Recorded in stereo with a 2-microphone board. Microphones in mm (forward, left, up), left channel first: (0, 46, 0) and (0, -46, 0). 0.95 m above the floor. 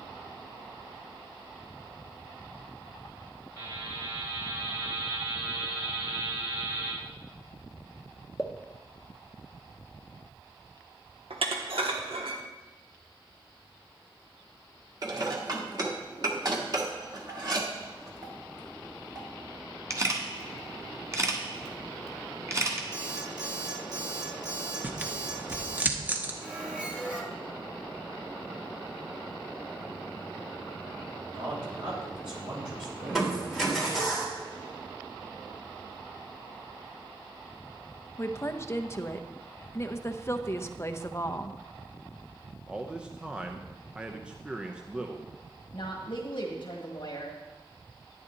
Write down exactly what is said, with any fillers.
We plunged into it, and it was the filthiest place of all. All this time, I had experienced little. Not legally, returned the lawyer.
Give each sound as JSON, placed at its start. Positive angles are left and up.
{"t": 3.6, "sound": "a buzzer", "side_deg": -50, "distance_m": 5.0}
{"t": 8.4, "sound": "a pop", "side_deg": 10, "distance_m": 0.6}
{"t": 11.3, "sound": "dishes clattering", "side_deg": -85, "distance_m": 1.2}
{"t": 15.0, "sound": "dishes clattering", "side_deg": -45, "distance_m": 1.5}
{"t": 19.9, "sound": "a camera shutter", "side_deg": -35, "distance_m": 1.5}
{"t": 22.9, "sound": "an alarm clock", "side_deg": -40, "distance_m": 3.0}
{"t": 24.8, "sound": "tearing paper", "side_deg": -20, "distance_m": 0.8}
{"t": 26.4, "sound": "a squeak", "side_deg": -15, "distance_m": 1.2}
{"t": 31.3, "sound": "a man speaking", "side_deg": -65, "distance_m": 3.5}
{"t": 33.1, "sound": "crushing", "side_deg": -5, "distance_m": 3.5}
{"t": 38.2, "sound": "a woman speaking", "side_deg": 30, "distance_m": 0.6}
{"t": 42.7, "sound": "a man speaking", "side_deg": -10, "distance_m": 0.5}
{"t": 45.7, "sound": "a woman speaking", "side_deg": 60, "distance_m": 1.6}